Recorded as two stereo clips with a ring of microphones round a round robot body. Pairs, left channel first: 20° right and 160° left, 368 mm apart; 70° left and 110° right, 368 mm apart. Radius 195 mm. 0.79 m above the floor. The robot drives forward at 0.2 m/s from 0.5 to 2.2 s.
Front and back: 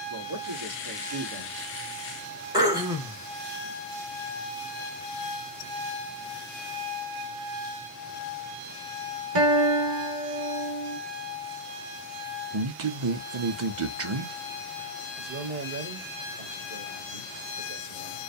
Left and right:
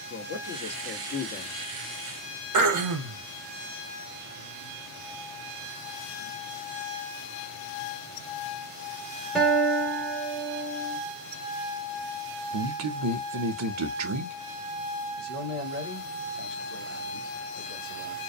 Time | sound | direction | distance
0.1 | a man speaking | 130° left | 1.0 m
2.5 | throat clearing | 125° right | 0.7 m
9.3 | a guitar | 155° left | 0.6 m
12.5 | a man speaking | 155° right | 0.6 m
15.2 | a man speaking | 100° left | 1.1 m